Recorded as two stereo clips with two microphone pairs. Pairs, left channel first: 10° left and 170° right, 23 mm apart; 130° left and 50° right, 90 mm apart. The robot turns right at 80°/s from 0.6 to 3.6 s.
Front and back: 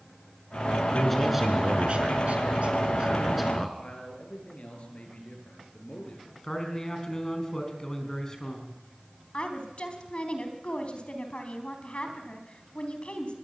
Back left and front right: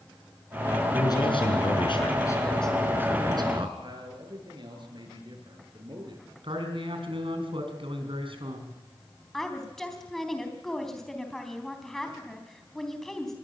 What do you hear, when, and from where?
0.9 s a man speaking: 70° left, 5 m; by 3.7 s 75° right, 5 m
3.8 s a man speaking: 20° right, 6 m
6.4 s a man speaking: 55° right, 5 m
9.3 s a woman speaking: 40° left, 4 m